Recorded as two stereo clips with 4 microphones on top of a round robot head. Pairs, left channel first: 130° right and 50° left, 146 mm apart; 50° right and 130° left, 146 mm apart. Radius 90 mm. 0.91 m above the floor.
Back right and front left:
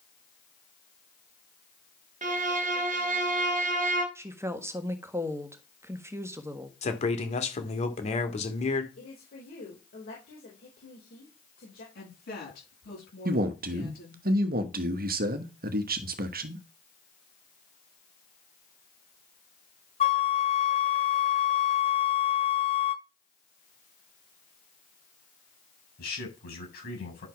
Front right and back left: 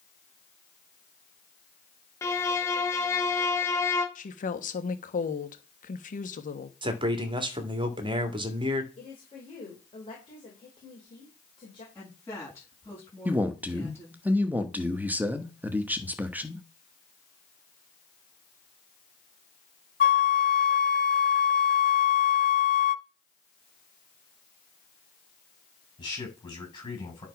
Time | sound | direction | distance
2.2 | a violin | 20° left | 1.6 m
4.2 | a woman speaking | 20° right | 1.4 m
6.8 | a man speaking | 175° right | 2 m
9.0 | a woman speaking | 105° right | 4 m
11.9 | a woman speaking | 125° right | 8.5 m
13.2 | a man speaking | 50° left | 1.2 m
20.0 | a flute | 80° right | 0.5 m
26.0 | a man speaking | 115° right | 7.5 m